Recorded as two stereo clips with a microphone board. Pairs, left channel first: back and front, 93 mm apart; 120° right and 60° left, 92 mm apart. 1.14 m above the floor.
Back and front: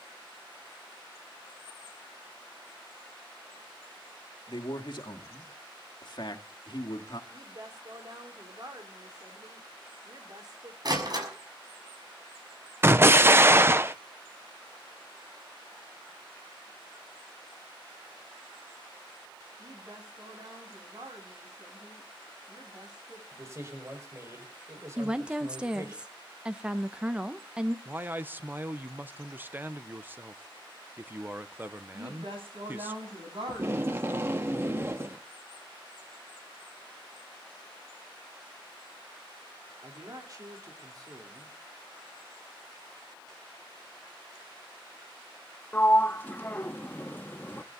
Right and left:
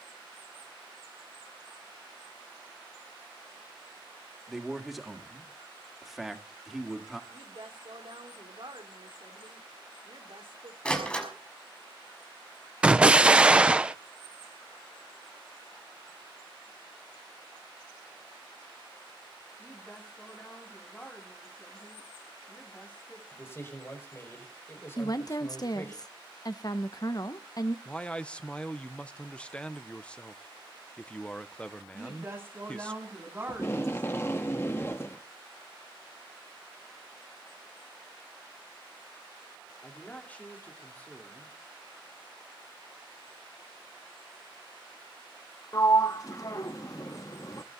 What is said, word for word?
They were his own. In fact, he would pop. You'd best go down to the garden, he said. You'd best pick. You'd best go down to the garden, he said. You'd best pick. Decision once made. It was he went downstairs and found the colonel and. Why I smile, you must understand of yourself. If you are a clever man, you best go down to the garden. I do not choose to consume.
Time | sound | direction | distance
4.5 | a man speaking | 150° left | 2 m
7.3 | a woman speaking | 40° left | 3.5 m
10.8 | a door slam | 40° right | 6 m
12.8 | an explosion | straight ahead | 0.6 m
19.6 | a woman speaking | 45° right | 9 m
23.3 | a man speaking | 60° right | 5 m
25.0 | a woman speaking | 80° right | 0.9 m
27.9 | a man speaking | 55° right | 0.8 m
31.9 | a woman speaking | 5° right | 10 m
33.5 | tape being pulled | 60° right | 0.8 m
39.8 | a man speaking | 50° right | 3.5 m
45.7 | a sliding door | 125° right | 0.6 m